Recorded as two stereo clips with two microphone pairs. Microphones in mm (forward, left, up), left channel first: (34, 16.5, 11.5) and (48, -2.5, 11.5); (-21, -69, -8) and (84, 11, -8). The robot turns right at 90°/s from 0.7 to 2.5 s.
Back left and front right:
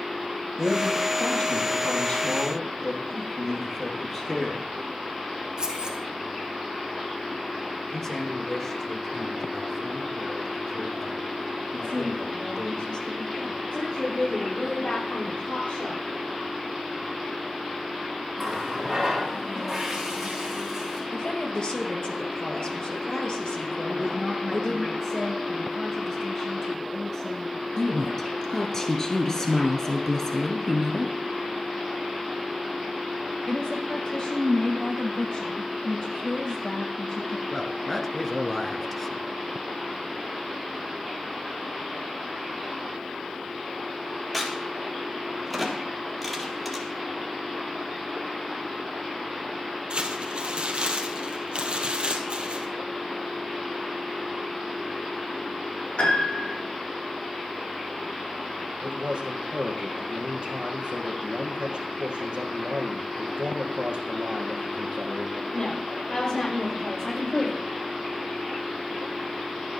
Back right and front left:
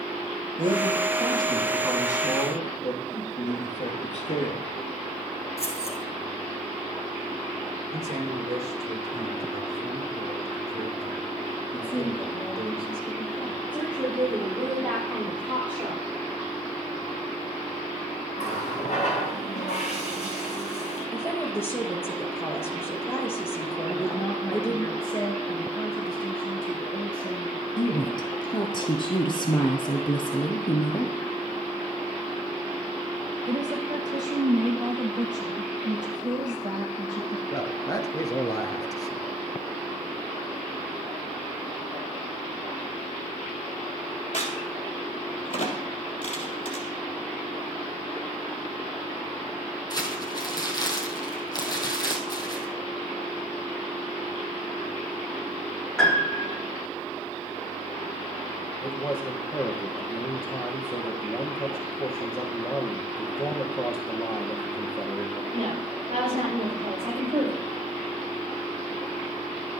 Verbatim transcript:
then quantities become smaller but equally effective scale. Examine this to account how film If any of the servants of the palace were surprised to see Cole, did not I did not say in contradistinction to the old saying, "You what? I'll teach you to smile so blissfully, you mother." It is a partition made by the butcher, which kills that which it can. Well, that is all I have to say. It was imperative at one time so that the untouched portions of the army could go across the line of the Confederate. No, that was not North case. I can prove it.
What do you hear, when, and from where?
0.6 s a man speaking: 30° left, 3.5 m; by 4.7 s 170° right, 3.5 m
5.6 s keys jangling: 105° right, 3 m
7.9 s a man speaking: 70° left, 6 m
11.7 s a woman speaking: 165° left, 3 m
13.7 s a woman speaking: 115° left, 7 m
18.4 s a running tap: 130° right, 6 m
21.1 s a woman speaking: 150° left, 2.5 m
23.9 s a woman speaking: 175° left, 1.8 m
27.8 s a woman speaking: straight behind, 1.6 m
33.5 s a woman speaking: 90° left, 9.5 m
37.5 s a man speaking: 170° right, 1.2 m
44.3 s a crack: 145° right, 3.5 m
49.9 s crumpling: 85° right, 2 m
56.0 s a piano: 130° left, 6.5 m
58.8 s a man speaking: 85° right, 2.5 m
65.5 s a woman speaking: 80° left, 8.5 m